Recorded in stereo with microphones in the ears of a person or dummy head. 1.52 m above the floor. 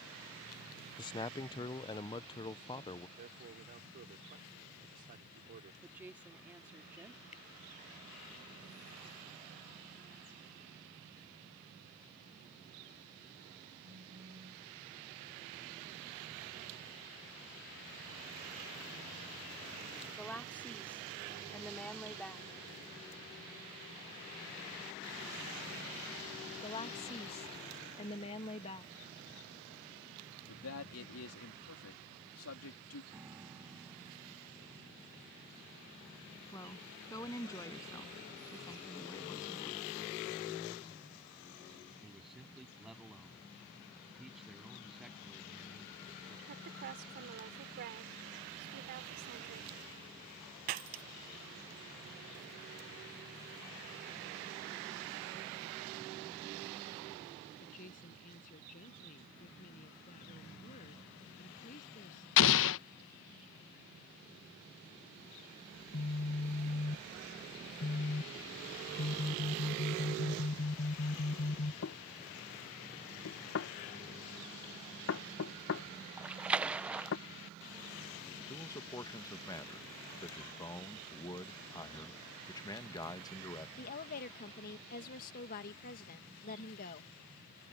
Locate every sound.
1.0 s a man speaking: 20° left (ahead or behind)
3.2 s a man speaking: 45° right (ahead or behind)
5.8 s a woman speaking: 10° right (ahead or behind)
7.3 s a finger snap: 35° left (ahead or behind)
13.8 s a phone buzzing: 35° right (ahead or behind)
20.2 s a woman speaking: centre (ahead or behind)
26.6 s a woman speaking: 30° left (ahead or behind)
30.5 s a man speaking: 80° left
33.1 s a piano: 10° right (ahead or behind)
36.5 s a woman speaking: 20° left (ahead or behind)
42.0 s a man speaking: centre (ahead or behind)
46.5 s a woman speaking: 55° right (ahead or behind)
50.7 s breaking glass: 50° right (ahead or behind)
57.6 s a woman speaking: 45° left (ahead or behind)
62.4 s an explosion: 75° left (ahead or behind)
65.7 s a phone buzzing: 50° left (ahead or behind)
71.8 s knocking: 55° left (ahead or behind)
76.2 s a splash: 10° right (ahead or behind)
78.5 s a man speaking: 15° left (ahead or behind)
83.8 s a woman speaking: 45° left (ahead or behind)